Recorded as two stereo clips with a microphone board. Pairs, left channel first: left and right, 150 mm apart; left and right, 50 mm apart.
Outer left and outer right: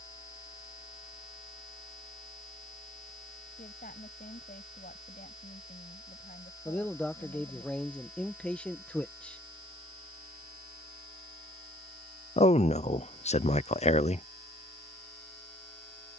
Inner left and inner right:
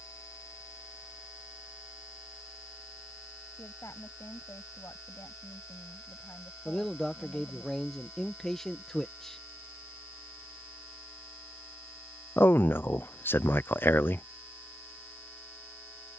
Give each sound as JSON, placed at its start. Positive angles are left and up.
{"t": 3.6, "sound": "a woman speaking", "side_deg": 70}
{"t": 6.7, "sound": "a man speaking", "side_deg": 10}
{"t": 12.4, "sound": "a man speaking", "side_deg": 45}